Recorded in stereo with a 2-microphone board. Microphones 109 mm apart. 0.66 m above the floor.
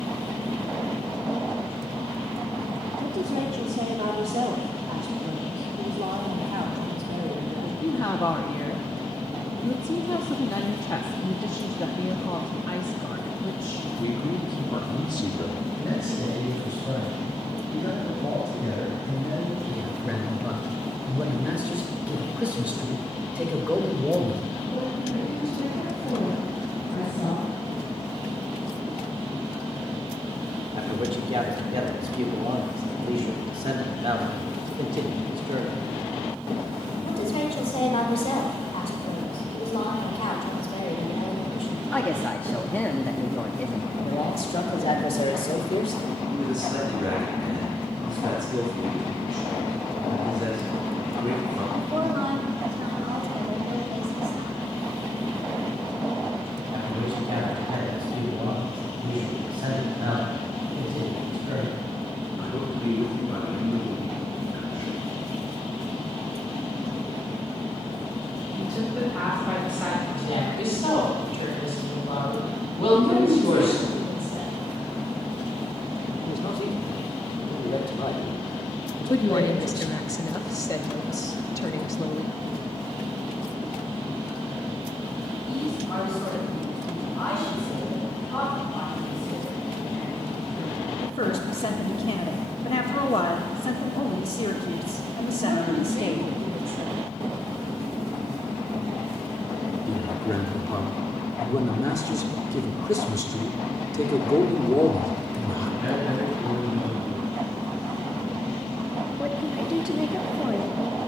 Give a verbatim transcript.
What does Rachel say about herself? Asked Burns, who was lying on the couch with his Mary. You have our ear. You would seem to have something on your chest in addition to that mere call from Ice Guard, which we agreed to keep our own secret. The next day, it was Friday. We got up all together and then we had a friend and buck. And when the masters did a Christmas tree, take a golden walnut. I saw. After which he gathered together his few belongings and leisure descended the mountain to continue his journey. What does Rachel say about herself? Asked Burns, who was lying on the couch and was buried in the elevation. I guess I showed him that New York isn't. The lad struck his adversary so fiercely. He was a slightly ragged man, who spat skillfully with each shot, and possessed great fun. Four line, that's not an altar on a regular basis. After which he gathered together his few belongings and leisure descended the mountain to continue his journey. I hope to be with you by the end of the week. Took the path by the side of the deck. It's so, returned Mister McLaughlin. Welcome to your school instead. It was not easy. We read tonight. Good morning, Mister Maxinoff, said Holmes, turning slowly. These are the sort of things I should say occupy At first, we sent them to Canada, but after a while, sent them only to Syracuse and the center of the state. Grandpapa, when the masters give a Christmas tree, take a golden walnut. What can I do to make up for it?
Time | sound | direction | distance
3.0 | a woman speaking | 65° right (ahead or behind) | 1.1 m
7.8 | a woman speaking | 35° left (ahead or behind) | 0.7 m
14.0 | a man speaking | 40° left (ahead or behind) | 1.7 m
15.8 | a man speaking | 25° left (ahead or behind) | 7 m
19.7 | a man speaking | 10° right (ahead or behind) | 2 m
24.7 | a woman speaking | 40° left (ahead or behind) | 4.5 m
30.8 | a man speaking | 60° right (ahead or behind) | 2 m
37.0 | a woman speaking | 65° left (ahead or behind) | 3 m
41.9 | a woman speaking | 15° left (ahead or behind) | 0.7 m
44.0 | a man speaking | 60° left (ahead or behind) | 2 m
46.3 | a man speaking | 40° right (ahead or behind) | 6.5 m
51.7 | a woman speaking | 55° right (ahead or behind) | 1.7 m
56.7 | a man speaking | 50° right (ahead or behind) | 5.5 m
62.4 | a man speaking | 20° left (ahead or behind) | 7.5 m
68.6 | a woman speaking | 10° right (ahead or behind) | 3.5 m
70.1 | a woman speaking | 60° left (ahead or behind) | 4.5 m
72.9 | a woman speaking | 55° right (ahead or behind) | 2.5 m
76.3 | a man speaking | 50° left (ahead or behind) | 2 m
79.1 | a woman speaking | 30° left (ahead or behind) | 0.7 m
85.5 | a man speaking | 10° left (ahead or behind) | 6 m
91.0 | a woman speaking | 55° left (ahead or behind) | 1.7 m
95.3 | a woman speaking | 65° right (ahead or behind) | 2.5 m
99.9 | a man speaking | 30° left (ahead or behind) | 1.3 m
105.8 | a man speaking | 15° right (ahead or behind) | 4.5 m
109.2 | a woman speaking | 10° right (ahead or behind) | 1.4 m